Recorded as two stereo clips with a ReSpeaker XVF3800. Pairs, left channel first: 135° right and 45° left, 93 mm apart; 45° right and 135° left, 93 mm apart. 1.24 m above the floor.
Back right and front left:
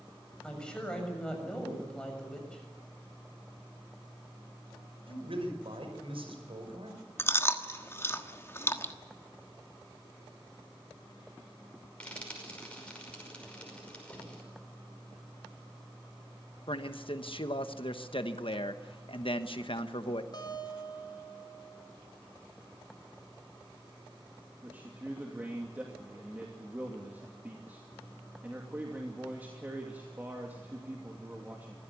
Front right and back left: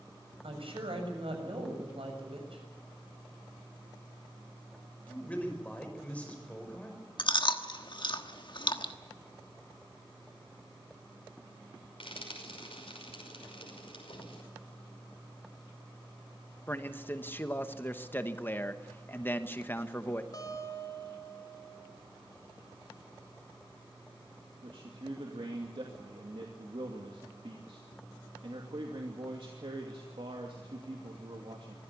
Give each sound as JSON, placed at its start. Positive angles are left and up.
{"t": 0.4, "sound": "a woman speaking", "azimuth_deg": 145, "distance_m": 7.0}
{"t": 5.1, "sound": "a man speaking", "azimuth_deg": 30, "distance_m": 5.5}
{"t": 7.2, "sound": "chewing", "azimuth_deg": -75, "distance_m": 1.3}
{"t": 12.0, "sound": "frying", "azimuth_deg": -55, "distance_m": 5.5}
{"t": 16.7, "sound": "a man speaking", "azimuth_deg": -115, "distance_m": 1.1}
{"t": 20.3, "sound": "a guitar", "azimuth_deg": -90, "distance_m": 4.0}
{"t": 24.6, "sound": "a man speaking", "azimuth_deg": 115, "distance_m": 2.5}